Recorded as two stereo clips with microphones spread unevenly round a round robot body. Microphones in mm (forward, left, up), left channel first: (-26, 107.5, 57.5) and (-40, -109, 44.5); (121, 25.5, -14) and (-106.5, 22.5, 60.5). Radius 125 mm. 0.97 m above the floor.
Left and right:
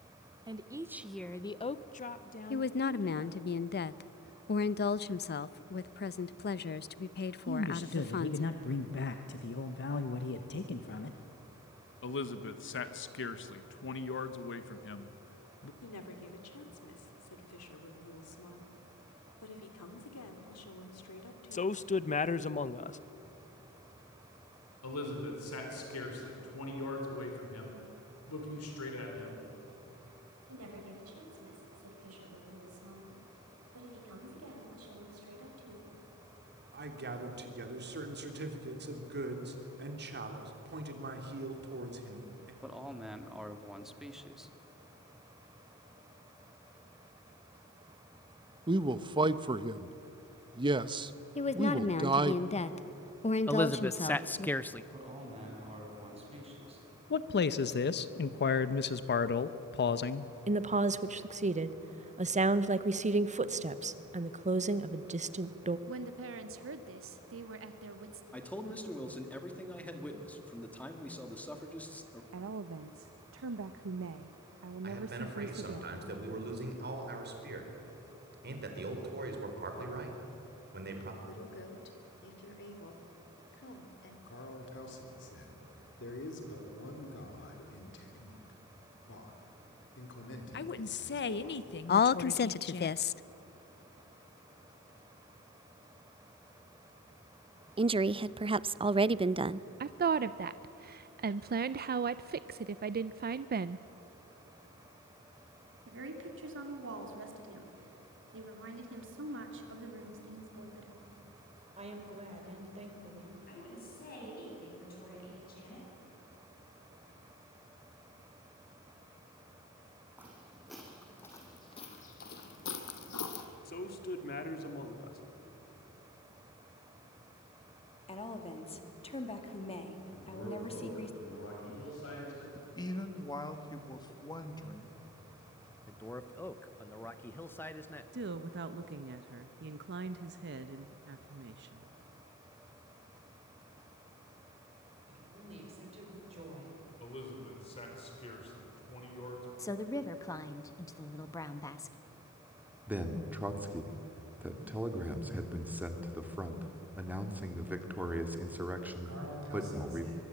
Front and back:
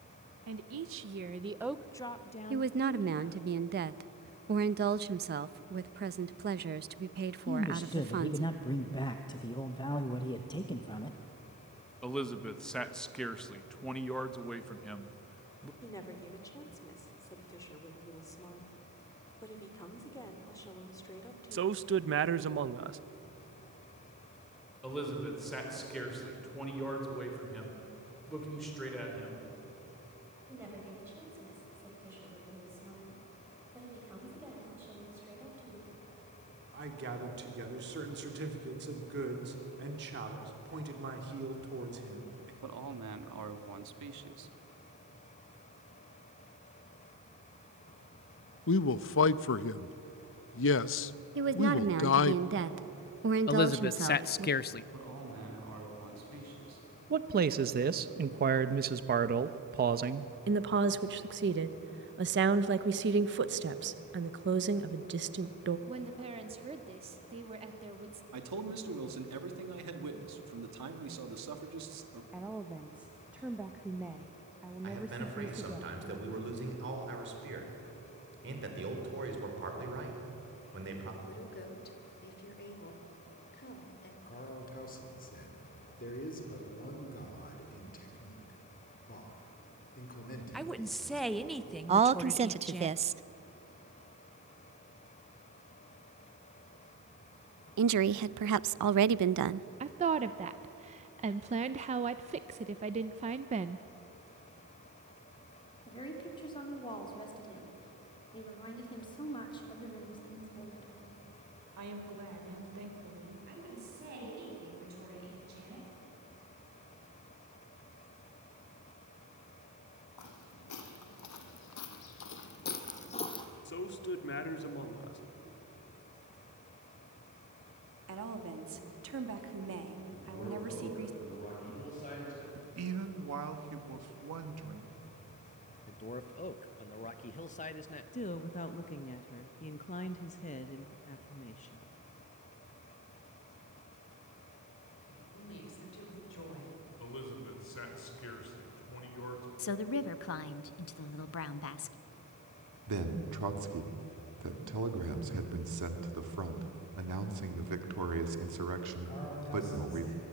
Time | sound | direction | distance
0.5 | a woman speaking | 160° right | 1.2 m
2.5 | a woman speaking | 130° left | 0.7 m
7.5 | a man speaking | 55° left | 1.0 m
12.0 | a man speaking | 75° left | 1.4 m
15.8 | a woman speaking | 75° left | 2.5 m
21.5 | a man speaking | 140° left | 0.8 m
24.8 | a man speaking | 85° left | 4 m
30.5 | a woman speaking | 95° right | 6.5 m
36.7 | a man speaking | 130° right | 3 m
42.6 | a man speaking | straight behind | 1.7 m
48.7 | a man speaking | 25° right | 0.7 m
51.4 | a woman speaking | 140° left | 1.3 m
53.5 | a man speaking | 5° left | 0.6 m
54.9 | a man speaking | 155° right | 7 m
57.1 | a man speaking | 125° left | 0.8 m
60.5 | a woman speaking | 135° right | 1.1 m
65.9 | a woman speaking | 110° right | 1.8 m
68.3 | a man speaking | 170° left | 2 m
72.3 | a woman speaking | 90° right | 0.8 m
74.8 | a man speaking | 135° right | 4 m
81.2 | a woman speaking | 45° left | 3 m
84.2 | a man speaking | 50° left | 3.5 m
90.5 | a woman speaking | 75° left | 1.0 m
91.9 | a woman speaking | 110° left | 0.6 m
97.8 | a woman speaking | 160° right | 0.5 m
99.8 | a woman speaking | 110° right | 0.6 m
105.9 | a woman speaking | 65° right | 3 m
111.8 | a woman speaking | 155° right | 4 m
113.5 | a woman speaking | 135° left | 9 m
120.2 | footsteps | 10° right | 3 m
123.7 | a man speaking | 35° left | 2 m
128.1 | a woman speaking | 150° left | 2.5 m
130.1 | a man speaking | 55° left | 6 m
132.6 | a man speaking | 160° left | 2 m
135.9 | a man speaking | 5° left | 1.1 m
138.1 | a woman speaking | 55° right | 0.8 m
145.1 | a woman speaking | 30° right | 5 m
147.0 | a man speaking | 20° left | 4 m
149.6 | a woman speaking | 10° left | 0.9 m
152.9 | a man speaking | 175° right | 2 m
159.1 | a man speaking | 70° right | 6 m